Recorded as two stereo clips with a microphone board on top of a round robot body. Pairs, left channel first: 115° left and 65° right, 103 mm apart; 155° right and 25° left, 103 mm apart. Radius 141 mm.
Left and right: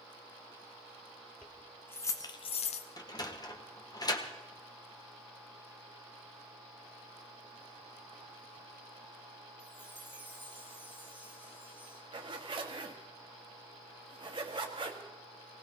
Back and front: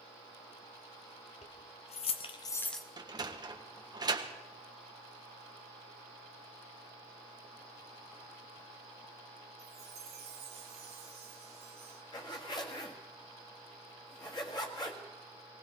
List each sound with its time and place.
1.4 s keys jangling: 165° right, 1.5 m; by 2.9 s 110° left, 0.6 m
3.0 s a sliding door: 65° left, 1.6 m
9.6 s a chime: 40° left, 0.5 m
12.1 s a zipper: 110° right, 1.9 m